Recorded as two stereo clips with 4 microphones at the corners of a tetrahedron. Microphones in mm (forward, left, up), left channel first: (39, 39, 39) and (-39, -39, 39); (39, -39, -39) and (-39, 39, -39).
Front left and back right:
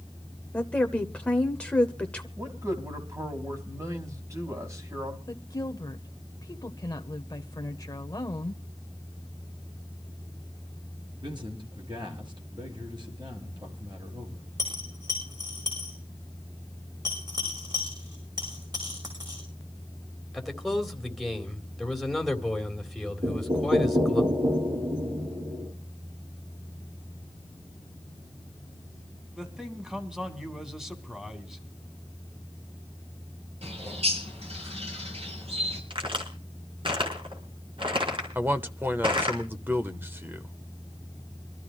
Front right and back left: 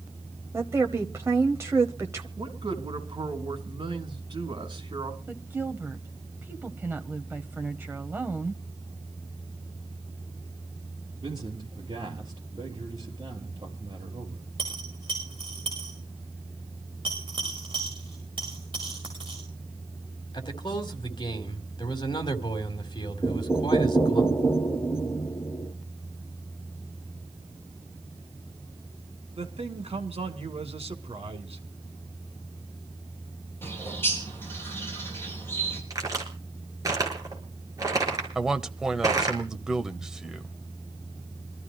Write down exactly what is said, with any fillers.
Let there be plain truth between... What good would a pearl worth millions do us, Hero? But Gilbert, people cannot live by furniture alone. Vincent, aghast, begged her to sit down and talk the matter over. At the close of the game, there was another boy on the field who was quite as glum. The thing comes on you as a surprise. I want to point out some of the buildings to you.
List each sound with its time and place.
0.5 s a woman speaking: 110° left, 1.0 m
2.4 s a man speaking: 170° left, 3 m
5.3 s a woman speaking: 75° left, 1.0 m
11.2 s a man speaking: straight behind, 5.5 m
14.6 s a dropped coin: 175° left, 7.5 m
20.3 s a man speaking: 45° right, 2 m
23.2 s knocking: 115° right, 4.5 m
29.4 s a man speaking: 140° left, 2.5 m
33.6 s a bird: 115° right, 8.5 m
35.9 s a crack: 170° right, 5 m
38.4 s a man speaking: 155° right, 0.9 m